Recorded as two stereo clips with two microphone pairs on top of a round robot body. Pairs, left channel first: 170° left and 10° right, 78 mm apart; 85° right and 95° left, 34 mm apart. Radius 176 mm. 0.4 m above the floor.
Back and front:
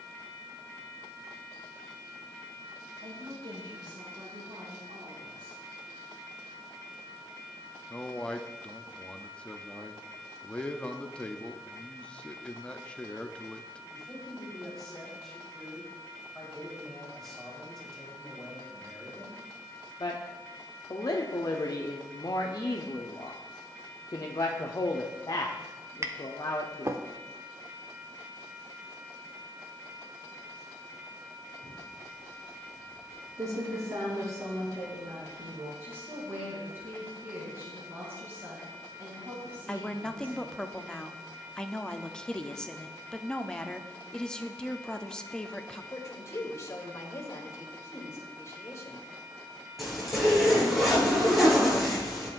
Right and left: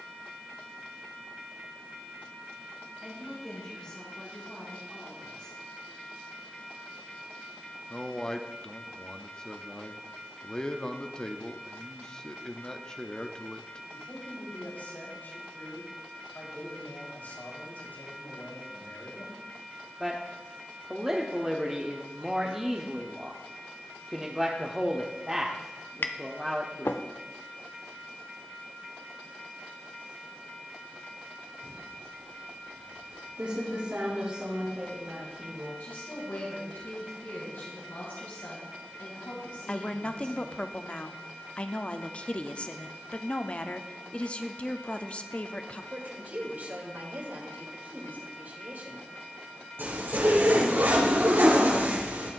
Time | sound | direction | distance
3.0 | a woman speaking | 35° right | 3.5 m
7.9 | a man speaking | 140° right | 1.0 m
13.9 | a man speaking | 110° right | 4 m
20.0 | a man speaking | 170° left | 1.2 m
26.0 | tapping | 65° right | 0.8 m
31.6 | typing on a keyboard | 35° left | 4 m
35.8 | a woman speaking | 70° right | 3 m
39.7 | a woman speaking | 125° right | 1.0 m
45.9 | a woman speaking | 125° left | 3 m
49.8 | a zipper | 80° left | 5.5 m